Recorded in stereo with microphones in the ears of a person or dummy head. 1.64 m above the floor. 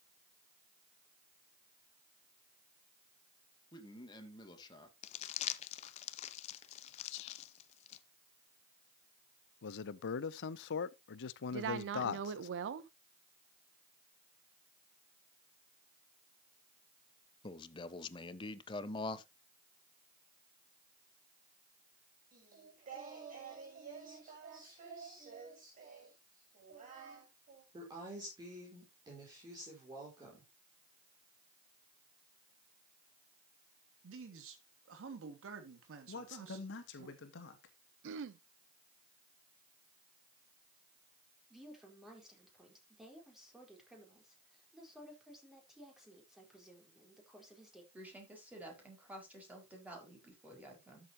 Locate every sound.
3.7 s a man speaking: 30° left (ahead or behind), 2.5 m
5.0 s crumpling: 40° left (ahead or behind), 0.9 m
7.1 s whispering: 75° left (ahead or behind), 0.6 m
9.6 s a man speaking: 65° left (ahead or behind), 0.6 m
11.5 s a woman speaking: 65° right (ahead or behind), 1.1 m
17.4 s a man speaking: 30° left (ahead or behind), 0.9 m
22.3 s singing: 50° right (ahead or behind), 5 m
27.7 s a woman speaking: 20° right (ahead or behind), 4.5 m
34.0 s a man speaking: 80° right, 2.5 m
36.1 s a man speaking: 70° left (ahead or behind), 2 m
38.0 s throat clearing: 75° right (ahead or behind), 0.8 m
41.5 s a woman speaking: centre (ahead or behind), 4 m
47.9 s a woman speaking: 10° right (ahead or behind), 5 m